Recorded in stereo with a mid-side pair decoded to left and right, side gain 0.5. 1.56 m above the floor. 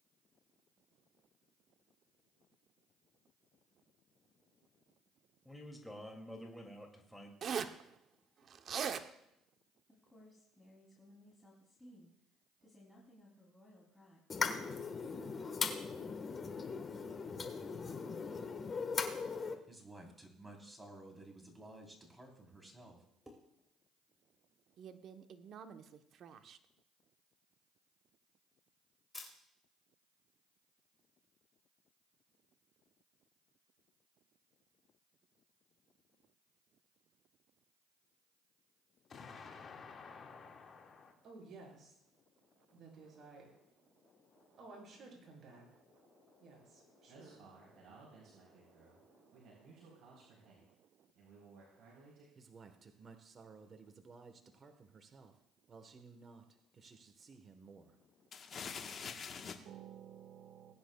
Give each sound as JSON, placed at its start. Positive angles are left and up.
{"t": 5.5, "sound": "a man speaking", "azimuth_deg": 5, "distance_m": 2.5}
{"t": 7.4, "sound": "a zipper", "azimuth_deg": -50, "distance_m": 0.8}
{"t": 9.9, "sound": "a woman speaking", "azimuth_deg": 10, "distance_m": 3.0}
{"t": 14.3, "sound": "a pop", "azimuth_deg": 40, "distance_m": 1.4}
{"t": 19.7, "sound": "a man speaking", "azimuth_deg": -10, "distance_m": 3.5}
{"t": 23.3, "sound": "dishes clattering", "azimuth_deg": -15, "distance_m": 4.0}
{"t": 24.8, "sound": "a woman speaking", "azimuth_deg": -55, "distance_m": 1.0}
{"t": 29.1, "sound": "a camera shutter", "azimuth_deg": 20, "distance_m": 4.0}
{"t": 39.1, "sound": "an explosion", "azimuth_deg": 50, "distance_m": 1.9}
{"t": 41.2, "sound": "a woman speaking", "azimuth_deg": -40, "distance_m": 7.5}
{"t": 47.1, "sound": "a man speaking", "azimuth_deg": -60, "distance_m": 4.0}
{"t": 52.4, "sound": "a man speaking", "azimuth_deg": -35, "distance_m": 1.2}
{"t": 58.3, "sound": "crumpling", "azimuth_deg": 50, "distance_m": 1.2}
{"t": 59.6, "sound": "a piano", "azimuth_deg": -65, "distance_m": 1.3}